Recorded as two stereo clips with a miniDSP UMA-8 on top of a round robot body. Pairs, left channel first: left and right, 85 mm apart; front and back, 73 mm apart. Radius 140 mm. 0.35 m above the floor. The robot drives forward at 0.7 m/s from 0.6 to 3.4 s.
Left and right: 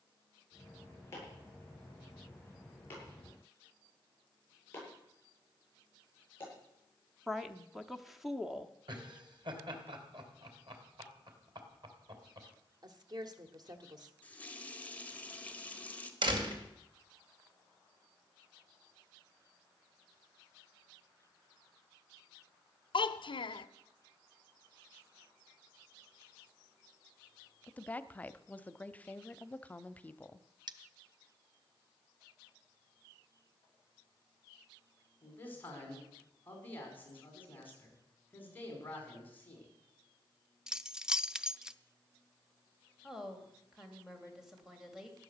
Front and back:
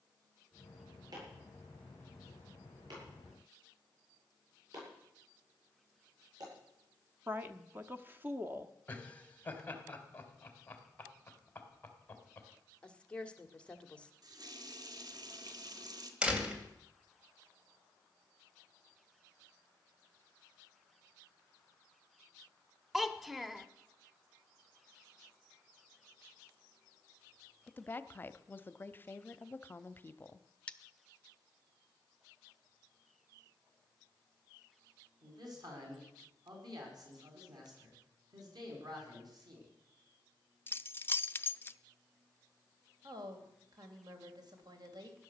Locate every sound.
1.1 s chopping: 150° left, 8 m; by 6.5 s 155° left, 9.5 m
7.3 s a woman speaking: 175° right, 1.2 m
8.9 s laughter: 65° right, 3 m
12.8 s a woman speaking: 70° right, 1.8 m
14.2 s a running tap: 160° left, 1.6 m
16.2 s a door slam: 105° right, 2.5 m
22.9 s a child speaking: 95° left, 1.0 m
27.7 s a woman speaking: 35° left, 0.9 m
30.7 s cutlery clinking: 70° right, 0.9 m
35.2 s a man speaking: 160° left, 5 m
40.7 s keys jangling: 15° right, 0.7 m
43.0 s a woman speaking: 175° right, 3 m